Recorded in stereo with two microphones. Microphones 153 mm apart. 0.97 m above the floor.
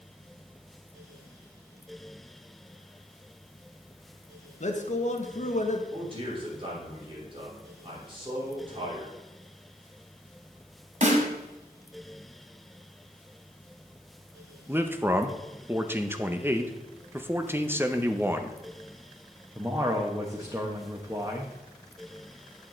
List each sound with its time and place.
4.6 s a man speaking: 50° left (ahead or behind), 1.2 m
5.9 s a man speaking: 35° right (ahead or behind), 3.5 m
11.0 s a snare drum: 50° right (ahead or behind), 1.5 m
14.7 s a man speaking: 15° right (ahead or behind), 0.7 m
19.6 s a man speaking: 20° right (ahead or behind), 0.9 m